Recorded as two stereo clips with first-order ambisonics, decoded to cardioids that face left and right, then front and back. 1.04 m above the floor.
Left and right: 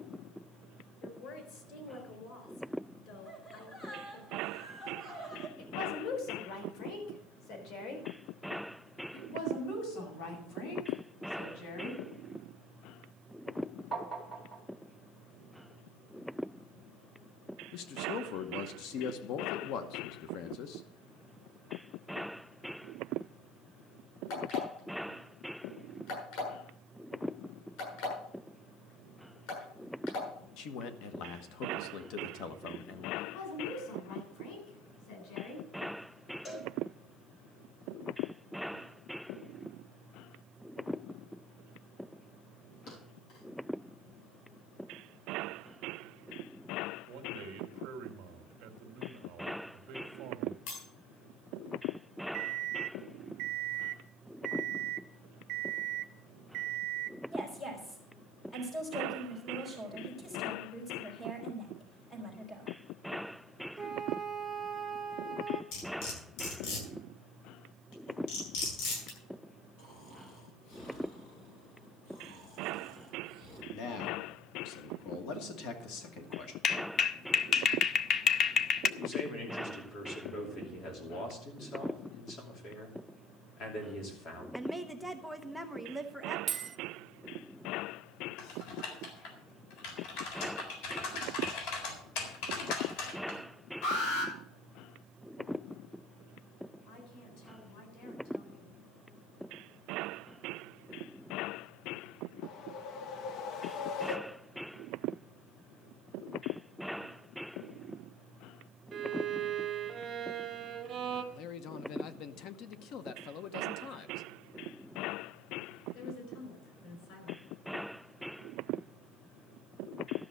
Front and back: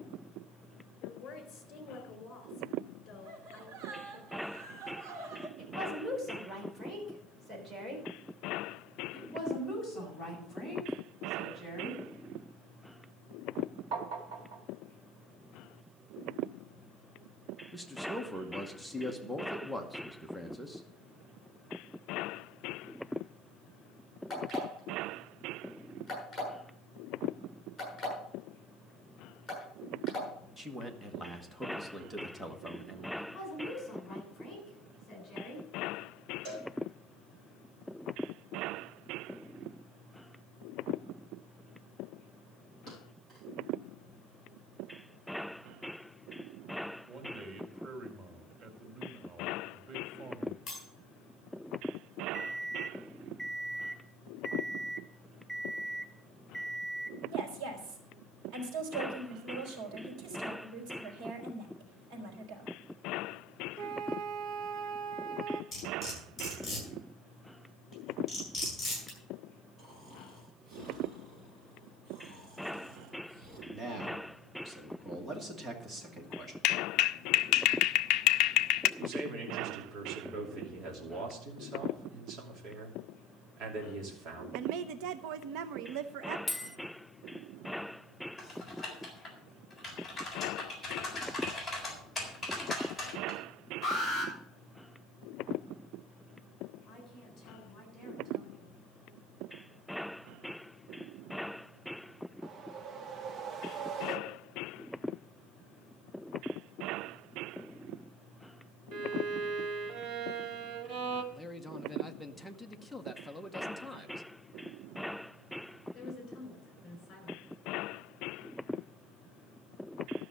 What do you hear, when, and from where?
1.0 s a woman speaking: 55° left, 3.5 m
3.2 s laughter: 150° left, 3.5 m
5.6 s a woman speaking: 110° left, 5 m
9.1 s a woman speaking: 85° left, 7.5 m
13.9 s tapping: 175° left, 2.5 m
17.7 s a man speaking: 90° left, 1.0 m
24.3 s an alarm clock: 80° left, 8.5 m
30.6 s a man speaking: 100° left, 1.4 m
33.2 s a woman speaking: 75° left, 8 m
36.5 s a cowbell: 155° left, 4 m
42.9 s a thud: 115° left, 5 m
47.1 s a man speaking: 125° right, 1.8 m
50.7 s breaking glass: 65° left, 8.5 m
52.3 s an alarm clock: 95° right, 1.1 m
57.3 s a woman speaking: 160° left, 5 m
63.8 s a flute: straight behind, 1.0 m
65.7 s cutlery clinking: 80° left, 9 m
69.8 s snoring: 125° left, 4 m
73.7 s a man speaking: 110° left, 2.5 m
76.6 s a clap: 35° left, 0.6 m
79.0 s a man speaking: 135° left, 3 m
84.5 s a woman speaking: straight behind, 0.8 m
86.5 s a bell: 90° right, 0.6 m
88.4 s typing on a keyboard: 85° left, 4 m
93.8 s an alarm: 75° left, 9.5 m
96.9 s a woman speaking: 75° left, 7.5 m
102.4 s a whoosh: 125° left, 0.9 m
108.9 s a violin: 155° right, 1.5 m
111.3 s a man speaking: 90° left, 0.8 m
115.9 s a woman speaking: 60° left, 5.5 m